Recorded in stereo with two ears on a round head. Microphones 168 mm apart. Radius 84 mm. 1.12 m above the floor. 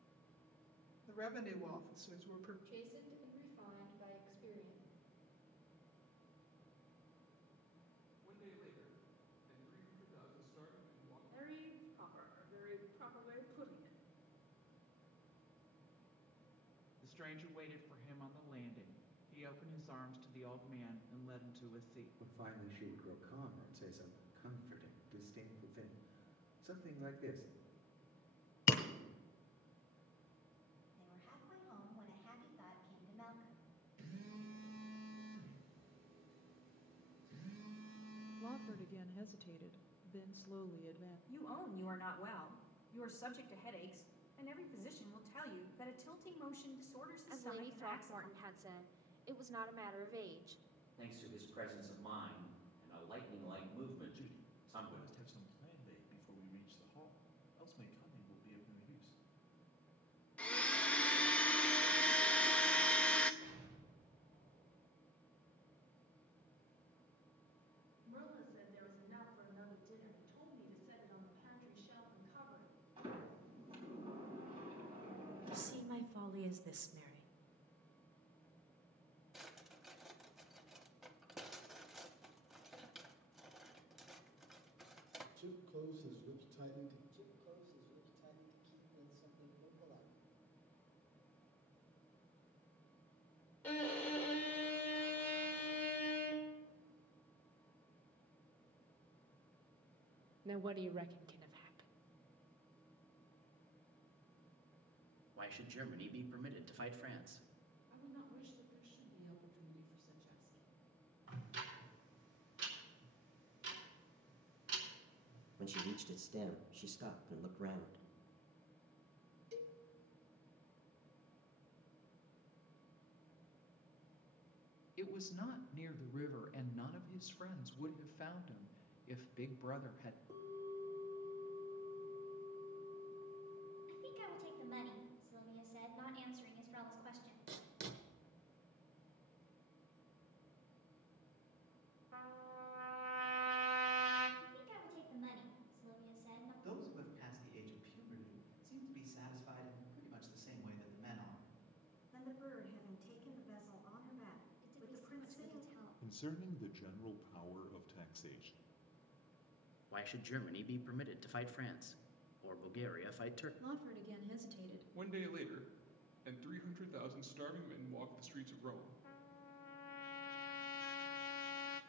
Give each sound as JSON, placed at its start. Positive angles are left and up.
{"t": 1.1, "sound": "a woman speaking", "side_deg": 15, "distance_m": 2.0}
{"t": 2.6, "sound": "a woman speaking", "side_deg": -50, "distance_m": 6.0}
{"t": 8.2, "sound": "a man speaking", "side_deg": -5, "distance_m": 3.5}
{"t": 11.3, "sound": "a woman speaking", "side_deg": -55, "distance_m": 3.0}
{"t": 17.0, "sound": "a woman speaking", "side_deg": 0, "distance_m": 1.0}
{"t": 22.2, "sound": "a man speaking", "side_deg": -55, "distance_m": 3.0}
{"t": 28.7, "sound": "breaking glass", "side_deg": 55, "distance_m": 1.4}
{"t": 31.0, "sound": "a woman speaking", "side_deg": -5, "distance_m": 6.5}
{"t": 34.0, "sound": "a phone buzzing", "side_deg": -75, "distance_m": 2.5}
{"t": 38.4, "sound": "a woman speaking", "side_deg": 10, "distance_m": 0.5}
{"t": 41.3, "sound": "a woman speaking", "side_deg": 15, "distance_m": 2.0}
{"t": 47.3, "sound": "a woman speaking", "side_deg": -15, "distance_m": 0.5}
{"t": 51.0, "sound": "a man speaking", "side_deg": -25, "distance_m": 5.5}
{"t": 54.0, "sound": "a man speaking", "side_deg": 25, "distance_m": 1.2}
{"t": 60.4, "sound": "a blender", "side_deg": 5, "distance_m": 0.5}
{"t": 63.4, "sound": "an explosion", "side_deg": -25, "distance_m": 5.0}
{"t": 68.0, "sound": "a woman speaking", "side_deg": -50, "distance_m": 7.0}
{"t": 73.0, "sound": "a sliding door", "side_deg": -30, "distance_m": 4.0}
{"t": 75.5, "sound": "a woman speaking", "side_deg": -65, "distance_m": 1.2}
{"t": 79.3, "sound": "a drawer", "side_deg": 0, "distance_m": 0.7}
{"t": 85.4, "sound": "a man speaking", "side_deg": -75, "distance_m": 4.0}
{"t": 87.1, "sound": "a man speaking", "side_deg": -40, "distance_m": 4.0}
{"t": 93.6, "sound": "a violin", "side_deg": 10, "distance_m": 2.0}
{"t": 100.5, "sound": "a woman speaking", "side_deg": -25, "distance_m": 0.7}
{"t": 105.4, "sound": "a man speaking", "side_deg": -75, "distance_m": 1.5}
{"t": 107.9, "sound": "a woman speaking", "side_deg": -70, "distance_m": 5.0}
{"t": 111.3, "sound": "ticking", "side_deg": -70, "distance_m": 3.5}
{"t": 115.6, "sound": "a man speaking", "side_deg": -50, "distance_m": 1.3}
{"t": 119.5, "sound": "a cowbell", "side_deg": -55, "distance_m": 1.2}
{"t": 125.0, "sound": "a woman speaking", "side_deg": 45, "distance_m": 0.8}
{"t": 130.3, "sound": "a bell", "side_deg": -20, "distance_m": 2.5}
{"t": 133.9, "sound": "a woman speaking", "side_deg": -45, "distance_m": 4.5}
{"t": 137.5, "sound": "writing", "side_deg": -65, "distance_m": 1.3}
{"t": 142.1, "sound": "a trumpet", "side_deg": -75, "distance_m": 2.5}
{"t": 144.4, "sound": "a woman speaking", "side_deg": -25, "distance_m": 7.0}
{"t": 146.6, "sound": "a man speaking", "side_deg": -50, "distance_m": 5.5}
{"t": 152.1, "sound": "a woman speaking", "side_deg": 0, "distance_m": 6.0}
{"t": 154.6, "sound": "a woman speaking", "side_deg": -80, "distance_m": 3.0}
{"t": 156.0, "sound": "a man speaking", "side_deg": 30, "distance_m": 0.6}
{"t": 159.9, "sound": "a man speaking", "side_deg": 65, "distance_m": 0.7}
{"t": 163.6, "sound": "a woman speaking", "side_deg": -65, "distance_m": 1.8}
{"t": 164.9, "sound": "a man speaking", "side_deg": -45, "distance_m": 1.2}
{"t": 169.0, "sound": "a trumpet", "side_deg": 50, "distance_m": 0.7}